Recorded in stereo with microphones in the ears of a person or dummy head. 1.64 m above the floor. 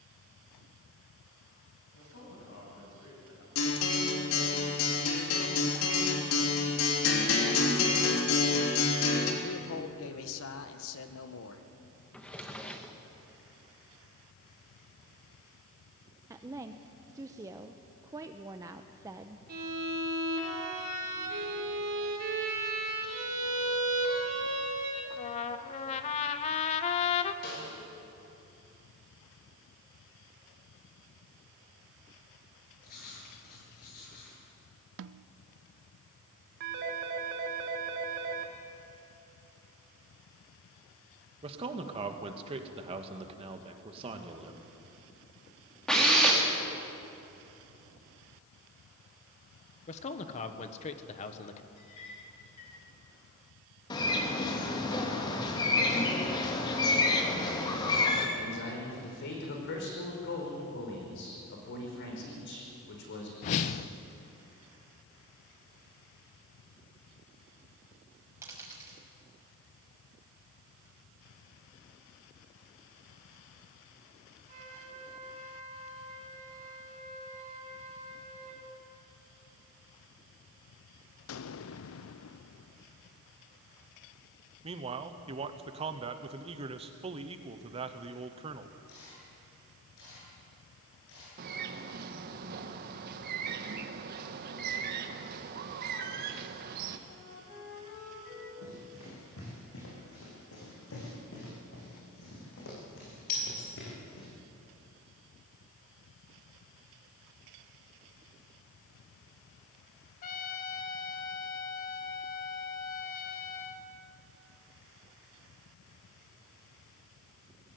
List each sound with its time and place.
1.9 s a man speaking: 75° left (ahead or behind), 9 m; by 3.5 s 60° left (ahead or behind), 7.5 m
3.5 s a guitar: 85° left, 3 m
9.4 s a man speaking: 85° left, 1.6 m
12.1 s a drawer: 5° left (ahead or behind), 1.1 m
16.3 s a woman speaking: 20° right (ahead or behind), 0.8 m
19.5 s a violin: 55° right (ahead or behind), 6 m
25.1 s a trumpet: 40° left (ahead or behind), 0.9 m
27.4 s a snare drum: 60° left (ahead or behind), 7 m
32.8 s writing: 50° left (ahead or behind), 8 m
35.0 s a snare drum: 75° right (ahead or behind), 0.5 m
36.6 s a phone ringing: 60° right (ahead or behind), 1.8 m
41.4 s a man speaking: 35° right (ahead or behind), 1.8 m
45.9 s a drill: centre (ahead or behind), 3 m
49.9 s a man speaking: 40° left (ahead or behind), 1.4 m
51.8 s a clink: 35° left (ahead or behind), 8 m
53.9 s a bird: 25° left (ahead or behind), 2.5 m
58.4 s a man speaking: 55° left (ahead or behind), 5 m
63.4 s a whoosh: 40° left (ahead or behind), 0.7 m
68.4 s a dropped coin: 15° right (ahead or behind), 5.5 m
74.5 s a flute: 45° right (ahead or behind), 4.5 m
81.3 s an explosion: 80° left, 0.7 m
84.6 s a man speaking: 30° right (ahead or behind), 1.1 m
88.9 s a camera shutter: 85° left, 10 m
91.4 s a bird: 60° right (ahead or behind), 1.2 m
97.1 s a flute: 70° left (ahead or behind), 3.5 m
98.6 s running footsteps: 70° left (ahead or behind), 8 m; by 104.3 s 75° left (ahead or behind), 8 m
103.3 s breaking glass: 55° left (ahead or behind), 6.5 m
110.2 s a trumpet: 50° left (ahead or behind), 1.4 m